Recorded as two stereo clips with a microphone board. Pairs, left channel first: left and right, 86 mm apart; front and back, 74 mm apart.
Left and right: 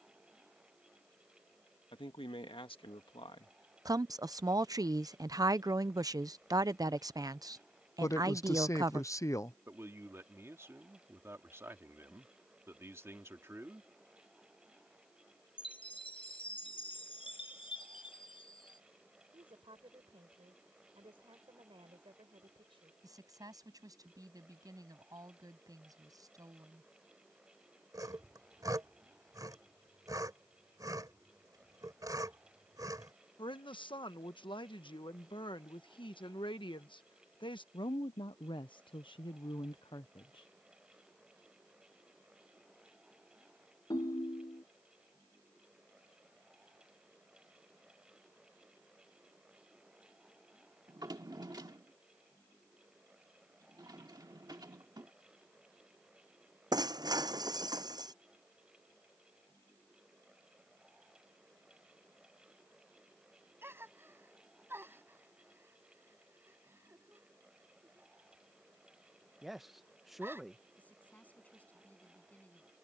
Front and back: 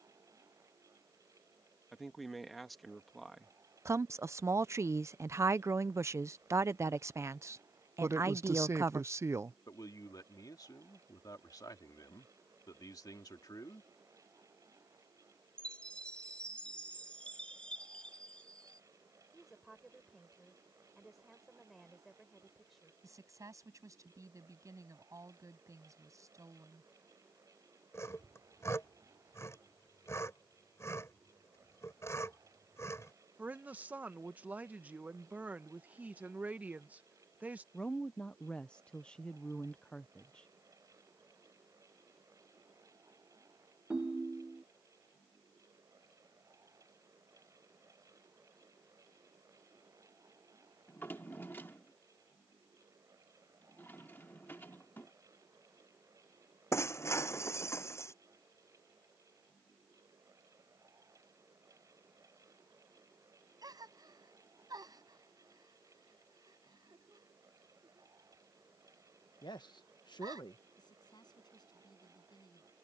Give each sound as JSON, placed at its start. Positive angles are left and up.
{"t": 1.9, "sound": "a man speaking", "azimuth_deg": 90}
{"t": 3.9, "sound": "a woman speaking", "azimuth_deg": -130}
{"t": 8.0, "sound": "a woman speaking", "azimuth_deg": 140}
{"t": 9.7, "sound": "a man speaking", "azimuth_deg": -30}
{"t": 15.6, "sound": "a chime", "azimuth_deg": 75}
{"t": 19.3, "sound": "a woman speaking", "azimuth_deg": -90}
{"t": 23.0, "sound": "a woman speaking", "azimuth_deg": -135}
{"t": 27.9, "sound": "sawing", "azimuth_deg": -45}
{"t": 33.4, "sound": "a woman speaking", "azimuth_deg": 110}
{"t": 37.7, "sound": "a woman speaking", "azimuth_deg": 75}
{"t": 43.9, "sound": "a ringtone", "azimuth_deg": 110}
{"t": 50.9, "sound": "a drawer", "azimuth_deg": -55}
{"t": 56.7, "sound": "breaking glass", "azimuth_deg": -50}
{"t": 63.6, "sound": "a gasp", "azimuth_deg": -155}
{"t": 69.4, "sound": "a man speaking", "azimuth_deg": 0}
{"t": 70.8, "sound": "a woman speaking", "azimuth_deg": 15}